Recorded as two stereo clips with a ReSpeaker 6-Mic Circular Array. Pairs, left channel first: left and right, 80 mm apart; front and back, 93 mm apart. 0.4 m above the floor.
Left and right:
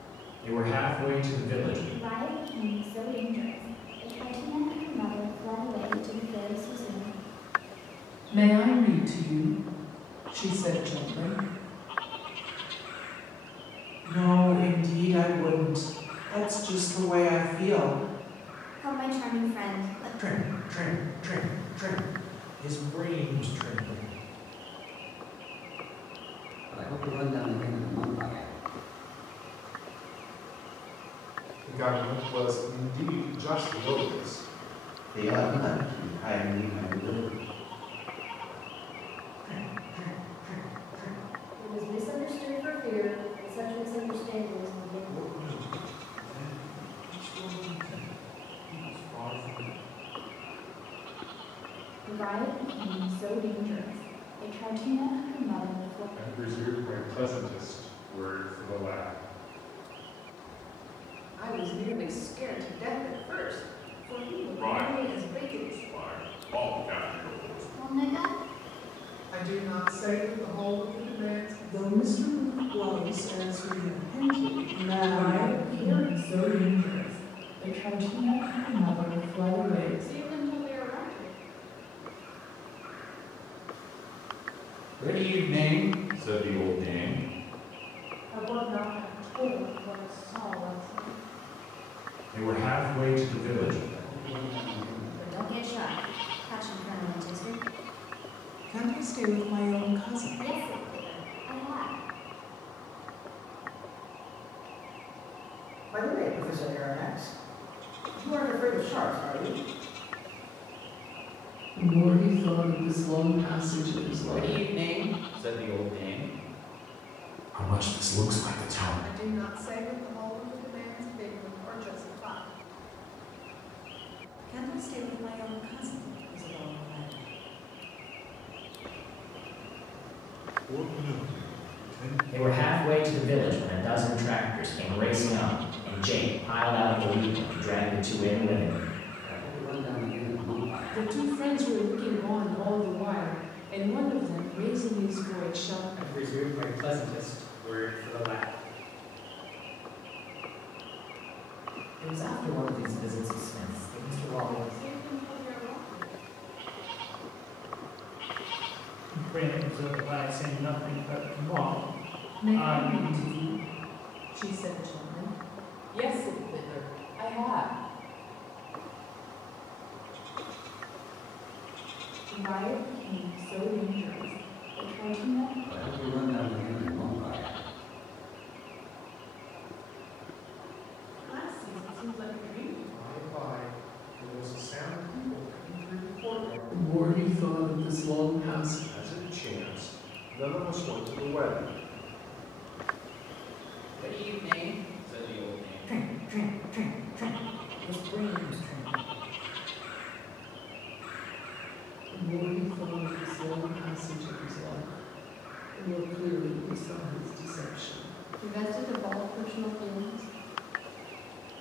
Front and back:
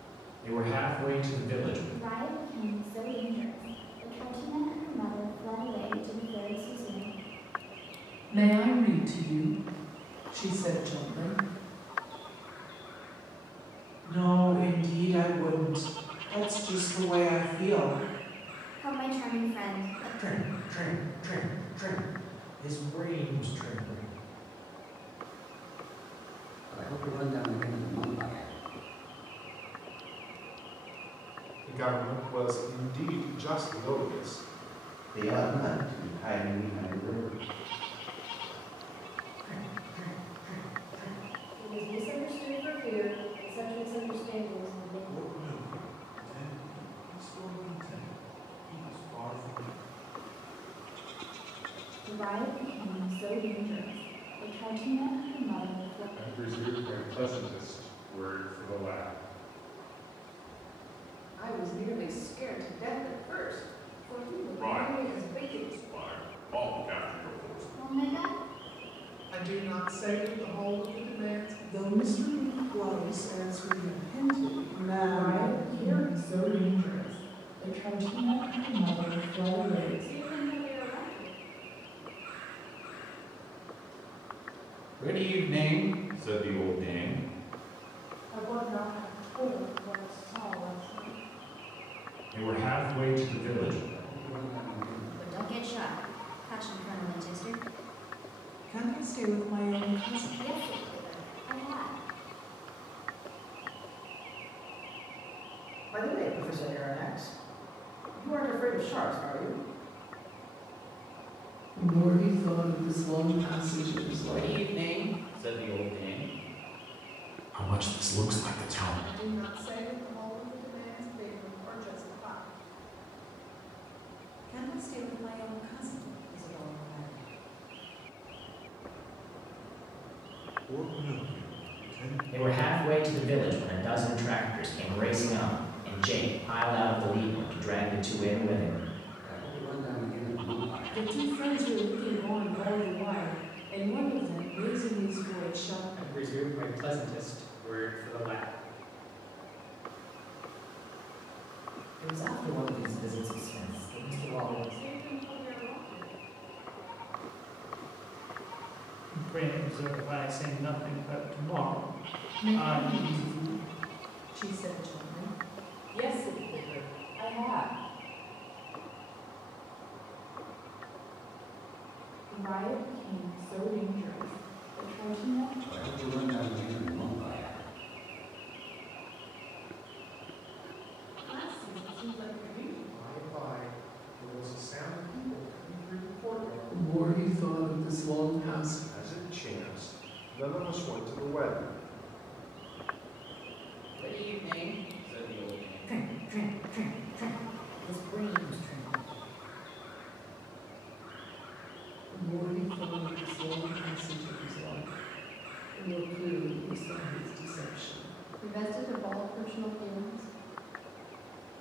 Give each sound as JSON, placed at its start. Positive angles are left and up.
{"t": 0.4, "sound": "a man speaking", "azimuth_deg": 120, "distance_m": 1.8}
{"t": 1.9, "sound": "a woman speaking", "azimuth_deg": 15, "distance_m": 1.3}
{"t": 8.3, "sound": "a woman speaking", "azimuth_deg": 130, "distance_m": 1.6}
{"t": 14.1, "sound": "a woman speaking", "azimuth_deg": 25, "distance_m": 2.0}
{"t": 18.8, "sound": "a woman speaking", "azimuth_deg": -60, "distance_m": 0.9}
{"t": 20.2, "sound": "a man speaking", "azimuth_deg": -10, "distance_m": 1.2}
{"t": 26.7, "sound": "a man speaking", "azimuth_deg": 45, "distance_m": 1.0}
{"t": 31.7, "sound": "a man speaking", "azimuth_deg": -85, "distance_m": 1.2}
{"t": 35.1, "sound": "a man speaking", "azimuth_deg": 125, "distance_m": 1.2}
{"t": 39.4, "sound": "a man speaking", "azimuth_deg": 140, "distance_m": 2.0}
{"t": 41.6, "sound": "a woman speaking", "azimuth_deg": 0, "distance_m": 2.0}
{"t": 45.1, "sound": "a man speaking", "azimuth_deg": 100, "distance_m": 1.1}
{"t": 52.1, "sound": "a woman speaking", "azimuth_deg": 140, "distance_m": 0.7}
{"t": 56.1, "sound": "a man speaking", "azimuth_deg": 120, "distance_m": 1.6}
{"t": 61.4, "sound": "a woman speaking", "azimuth_deg": -5, "distance_m": 1.3}
{"t": 64.6, "sound": "a man speaking", "azimuth_deg": 100, "distance_m": 1.5}
{"t": 67.8, "sound": "a woman speaking", "azimuth_deg": -15, "distance_m": 0.9}
{"t": 69.3, "sound": "a woman speaking", "azimuth_deg": 85, "distance_m": 1.6}
{"t": 71.7, "sound": "a woman speaking", "azimuth_deg": 90, "distance_m": 1.1}
{"t": 75.0, "sound": "a woman speaking", "azimuth_deg": 140, "distance_m": 1.8}
{"t": 80.0, "sound": "a woman speaking", "azimuth_deg": -20, "distance_m": 1.1}
{"t": 85.0, "sound": "a man speaking", "azimuth_deg": -115, "distance_m": 1.0}
{"t": 88.3, "sound": "a woman speaking", "azimuth_deg": -45, "distance_m": 1.9}
{"t": 92.3, "sound": "a man speaking", "azimuth_deg": 45, "distance_m": 2.0}
{"t": 93.9, "sound": "a man speaking", "azimuth_deg": 130, "distance_m": 2.0}
{"t": 95.2, "sound": "a woman speaking", "azimuth_deg": 85, "distance_m": 1.1}
{"t": 98.7, "sound": "a woman speaking", "azimuth_deg": -5, "distance_m": 0.7}
{"t": 100.4, "sound": "a woman speaking", "azimuth_deg": -50, "distance_m": 0.8}
{"t": 105.9, "sound": "a man speaking", "azimuth_deg": -75, "distance_m": 1.5}
{"t": 111.8, "sound": "a woman speaking", "azimuth_deg": 105, "distance_m": 2.0}
{"t": 114.3, "sound": "a man speaking", "azimuth_deg": -140, "distance_m": 0.9}
{"t": 117.5, "sound": "a man speaking", "azimuth_deg": -95, "distance_m": 1.1}
{"t": 119.0, "sound": "a woman speaking", "azimuth_deg": 175, "distance_m": 1.1}
{"t": 124.5, "sound": "a woman speaking", "azimuth_deg": -15, "distance_m": 1.1}
{"t": 130.7, "sound": "a man speaking", "azimuth_deg": -140, "distance_m": 0.8}
{"t": 132.3, "sound": "a man speaking", "azimuth_deg": 100, "distance_m": 1.1}
{"t": 139.2, "sound": "a man speaking", "azimuth_deg": -60, "distance_m": 1.5}
{"t": 140.9, "sound": "a woman speaking", "azimuth_deg": -20, "distance_m": 1.0}
{"t": 146.0, "sound": "a man speaking", "azimuth_deg": 115, "distance_m": 1.3}
{"t": 152.0, "sound": "a man speaking", "azimuth_deg": 145, "distance_m": 1.9}
{"t": 154.7, "sound": "a woman speaking", "azimuth_deg": 85, "distance_m": 1.8}
{"t": 159.1, "sound": "a woman speaking", "azimuth_deg": -95, "distance_m": 0.9}
{"t": 162.4, "sound": "a woman speaking", "azimuth_deg": 85, "distance_m": 0.9}
{"t": 165.9, "sound": "a woman speaking", "azimuth_deg": -165, "distance_m": 1.0}
{"t": 172.3, "sound": "a woman speaking", "azimuth_deg": 160, "distance_m": 1.1}
{"t": 175.7, "sound": "a man speaking", "azimuth_deg": -55, "distance_m": 1.9}
{"t": 181.3, "sound": "a woman speaking", "azimuth_deg": 30, "distance_m": 1.6}
{"t": 182.9, "sound": "a man speaking", "azimuth_deg": 125, "distance_m": 1.6}
{"t": 186.7, "sound": "a woman speaking", "azimuth_deg": 45, "distance_m": 1.1}
{"t": 188.9, "sound": "a man speaking", "azimuth_deg": -65, "distance_m": 1.0}
{"t": 194.0, "sound": "a man speaking", "azimuth_deg": 0, "distance_m": 1.3}
{"t": 195.9, "sound": "a man speaking", "azimuth_deg": 45, "distance_m": 1.0}
{"t": 202.1, "sound": "a woman speaking", "azimuth_deg": -100, "distance_m": 1.1}
{"t": 208.4, "sound": "a woman speaking", "azimuth_deg": 30, "distance_m": 1.0}